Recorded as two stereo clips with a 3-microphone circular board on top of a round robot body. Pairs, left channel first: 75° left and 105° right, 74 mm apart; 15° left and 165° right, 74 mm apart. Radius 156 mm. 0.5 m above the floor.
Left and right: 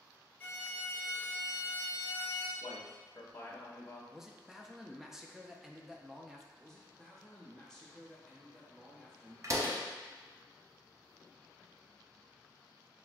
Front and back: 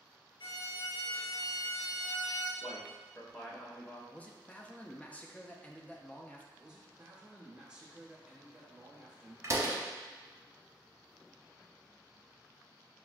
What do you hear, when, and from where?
0.4 s a violin: 10° left, 0.7 m
2.6 s a man speaking: 70° left, 1.3 m
4.1 s a man speaking: 25° right, 0.6 m
6.6 s a man speaking: 140° left, 1.1 m
9.4 s a door slam: 130° right, 0.8 m